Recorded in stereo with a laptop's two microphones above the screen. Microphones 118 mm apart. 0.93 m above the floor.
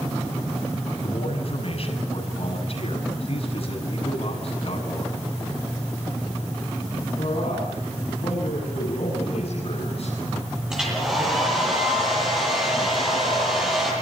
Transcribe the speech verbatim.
For more information or to volunteer, please visit legal box dot org. All right. Well,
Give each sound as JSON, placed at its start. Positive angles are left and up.
{"t": 1.0, "sound": "a man speaking", "side_deg": 60, "distance_m": 8.5}
{"t": 7.2, "sound": "a man speaking", "side_deg": 65, "distance_m": 9.0}
{"t": 10.7, "sound": "a hair dryer", "side_deg": -5, "distance_m": 9.5}